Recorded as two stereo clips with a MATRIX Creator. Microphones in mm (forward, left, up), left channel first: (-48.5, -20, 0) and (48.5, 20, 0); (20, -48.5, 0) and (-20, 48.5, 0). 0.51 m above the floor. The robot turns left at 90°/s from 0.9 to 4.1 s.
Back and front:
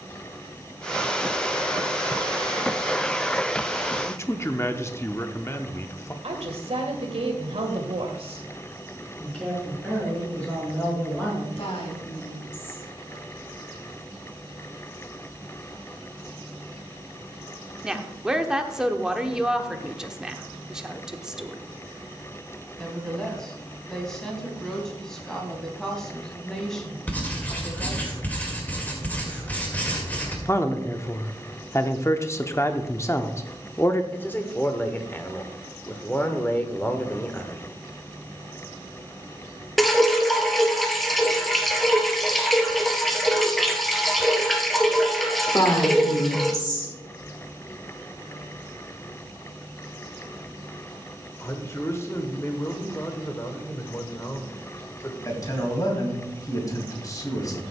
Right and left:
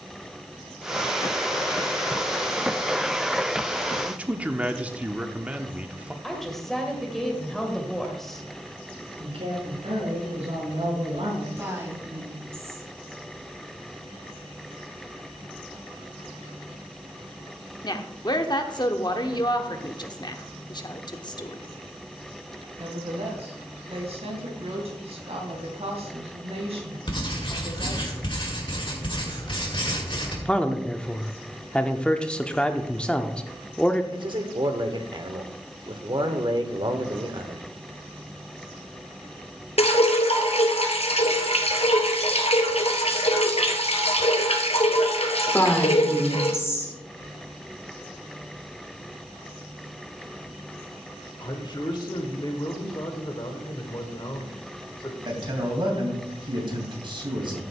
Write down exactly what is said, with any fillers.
Which would your majesty recommend me to I've follow? just sat at the gate and held the horse. Captain Curly was on the Melville line. Five minutes. Now, where's that soda water you offered me just now? He shouted to the steward. Nevertheless, place Cedric Rhodes Pascal across information of the best. Parliament, therefore, having first subscribed it themselves, ordered... This is a four-legged animal, with one leg longer than the other. Five minutes. I'm Jerusalem, they will be talking about him in one hour. But at ten or eleven, he attempted suicide.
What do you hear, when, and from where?
4.1 s a man speaking: straight behind, 0.8 m; by 6.1 s 175° left, 0.8 m
6.2 s a woman speaking: 20° left, 2 m
9.2 s a man speaking: 125° left, 6 m
11.6 s a woman speaking: 175° left, 3 m
17.8 s a woman speaking: 60° right, 1.0 m
22.8 s a woman speaking: 120° left, 3 m
27.1 s writing: 85° right, 2.5 m
30.4 s a man speaking: 135° right, 0.7 m
34.1 s a man speaking: 135° left, 1.2 m
39.8 s dripping: 70° right, 1.4 m
45.5 s a woman speaking: 125° right, 1.8 m
51.4 s a man speaking: 100° right, 1.5 m
55.2 s a man speaking: 150° left, 3 m